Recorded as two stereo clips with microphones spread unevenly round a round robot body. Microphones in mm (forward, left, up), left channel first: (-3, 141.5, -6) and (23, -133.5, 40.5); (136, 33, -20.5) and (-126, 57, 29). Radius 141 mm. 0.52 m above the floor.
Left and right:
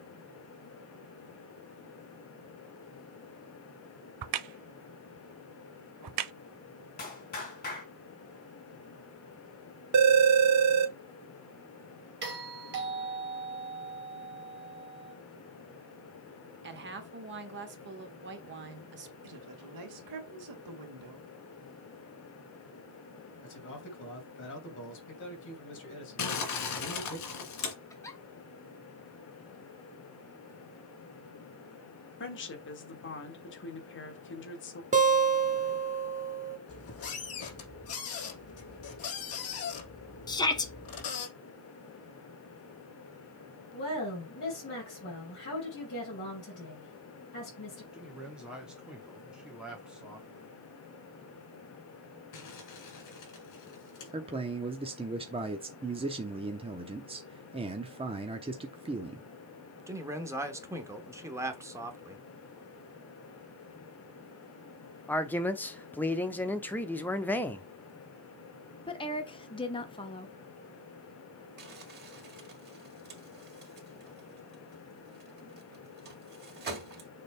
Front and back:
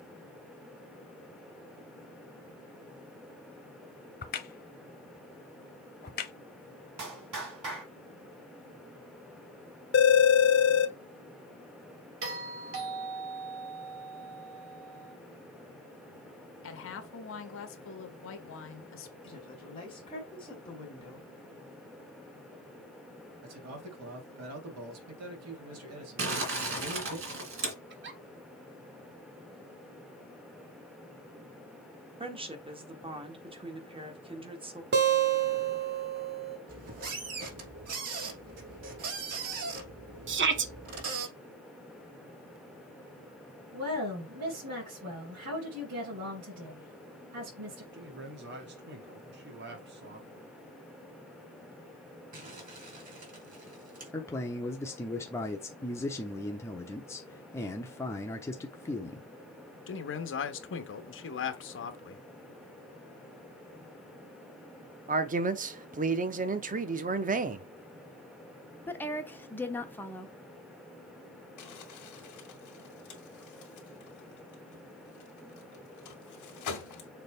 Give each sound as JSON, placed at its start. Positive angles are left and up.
{"t": 4.2, "sound": "a crack", "azimuth_deg": -70, "distance_m": 0.6}
{"t": 7.0, "sound": "a clap", "azimuth_deg": 155, "distance_m": 4.5}
{"t": 9.9, "sound": "a phone ringing", "azimuth_deg": -50, "distance_m": 0.7}
{"t": 12.2, "sound": "a doorbell", "azimuth_deg": -140, "distance_m": 2.0}
{"t": 16.6, "sound": "a woman speaking", "azimuth_deg": -30, "distance_m": 1.5}
{"t": 19.2, "sound": "a woman speaking", "azimuth_deg": -70, "distance_m": 2.5}
{"t": 23.4, "sound": "a man speaking", "azimuth_deg": 140, "distance_m": 3.0}
{"t": 26.2, "sound": "crumpling", "azimuth_deg": 130, "distance_m": 2.0}
{"t": 27.9, "sound": "a giggle", "azimuth_deg": 150, "distance_m": 1.1}
{"t": 32.2, "sound": "a woman speaking", "azimuth_deg": 100, "distance_m": 1.5}
{"t": 34.9, "sound": "a guitar", "azimuth_deg": -145, "distance_m": 1.0}
{"t": 36.7, "sound": "a squeak", "azimuth_deg": 140, "distance_m": 3.5}
{"t": 40.3, "sound": "a shout", "azimuth_deg": 145, "distance_m": 1.0}
{"t": 43.7, "sound": "a woman speaking", "azimuth_deg": 140, "distance_m": 3.5}
{"t": 47.9, "sound": "a man speaking", "azimuth_deg": 170, "distance_m": 1.3}
{"t": 52.3, "sound": "crumpling", "azimuth_deg": 110, "distance_m": 3.5}
{"t": 54.1, "sound": "a man speaking", "azimuth_deg": -20, "distance_m": 0.9}
{"t": 59.9, "sound": "a man speaking", "azimuth_deg": 0, "distance_m": 1.2}
{"t": 65.1, "sound": "a man speaking", "azimuth_deg": 135, "distance_m": 0.6}
{"t": 68.9, "sound": "a woman speaking", "azimuth_deg": 55, "distance_m": 1.1}
{"t": 71.6, "sound": "crumpling", "azimuth_deg": -25, "distance_m": 2.0}